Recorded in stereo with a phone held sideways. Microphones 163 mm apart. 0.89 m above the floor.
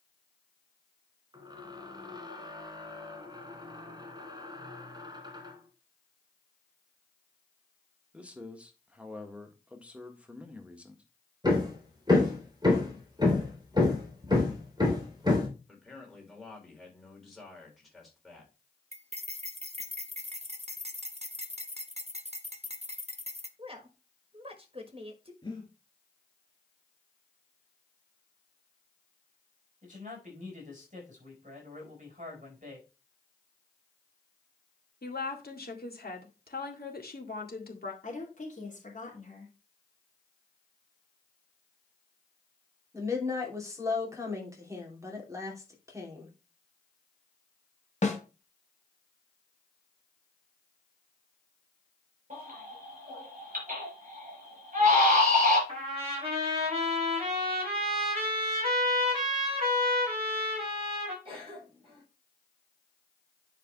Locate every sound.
1.3 s a squeak: 25° right (ahead or behind), 1.5 m
8.1 s a man speaking: 5° right (ahead or behind), 1.4 m
11.4 s hammering: 25° right (ahead or behind), 3 m
15.7 s a man speaking: centre (ahead or behind), 4 m
18.9 s cutlery clinking: 40° right (ahead or behind), 0.9 m
23.6 s a woman speaking: 35° right (ahead or behind), 1.4 m
25.4 s breathing: 25° left (ahead or behind), 3 m
29.8 s a man speaking: 50° right (ahead or behind), 5 m
35.0 s a woman speaking: 70° left (ahead or behind), 1.9 m
38.0 s a woman speaking: 50° left (ahead or behind), 3 m
42.9 s a woman speaking: 20° right (ahead or behind), 3 m
48.0 s a snare drum: 45° left (ahead or behind), 2 m
52.3 s a baby crying: 50° right (ahead or behind), 5.5 m
55.7 s a trumpet: 35° right (ahead or behind), 5.5 m
61.2 s a cough: 35° right (ahead or behind), 5.5 m